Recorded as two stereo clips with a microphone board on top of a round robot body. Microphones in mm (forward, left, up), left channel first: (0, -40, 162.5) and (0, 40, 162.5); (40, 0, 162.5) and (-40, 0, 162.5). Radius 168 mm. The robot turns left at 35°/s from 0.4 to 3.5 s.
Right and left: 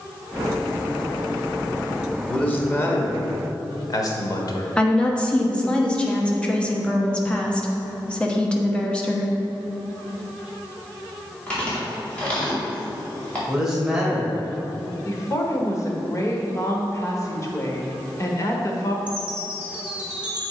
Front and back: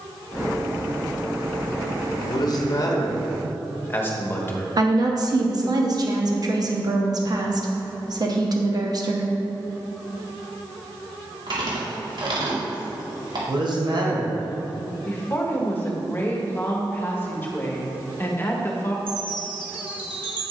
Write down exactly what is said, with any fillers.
What is the matter? Asked the butler. I do not see the slightest chance of tracing Berwin's past, said he to the barrister. What is the matter? Before him was a great long passageway, and at the far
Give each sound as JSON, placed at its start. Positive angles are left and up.
{"t": 2.3, "sound": "a man speaking", "azimuth_deg": -15, "distance_m": 1.4}
{"t": 4.8, "sound": "a woman speaking", "azimuth_deg": -165, "distance_m": 1.2}
{"t": 11.5, "sound": "chewing", "azimuth_deg": -165, "distance_m": 2.5}
{"t": 13.5, "sound": "a man speaking", "azimuth_deg": 170, "distance_m": 1.9}
{"t": 15.1, "sound": "a woman speaking", "azimuth_deg": -55, "distance_m": 1.4}
{"t": 19.1, "sound": "a chime", "azimuth_deg": 165, "distance_m": 1.5}